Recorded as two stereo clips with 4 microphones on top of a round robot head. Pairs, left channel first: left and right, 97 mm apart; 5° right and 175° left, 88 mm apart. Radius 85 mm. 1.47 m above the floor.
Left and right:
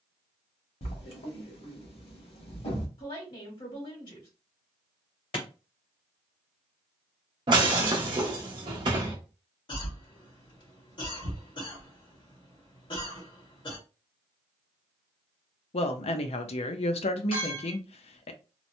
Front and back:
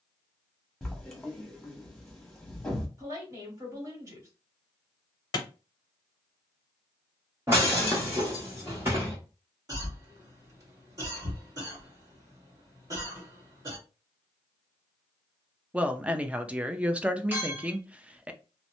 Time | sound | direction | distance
0.8 | writing | 80° left | 1.3 m
3.0 | a woman speaking | 120° left | 1.8 m
5.3 | a clap | 40° left | 0.7 m
7.5 | breaking glass | 110° right | 0.8 m
9.7 | a cough | 130° left | 1.6 m
15.7 | a woman speaking | 100° left | 0.6 m
17.3 | a clink | 115° left | 1.6 m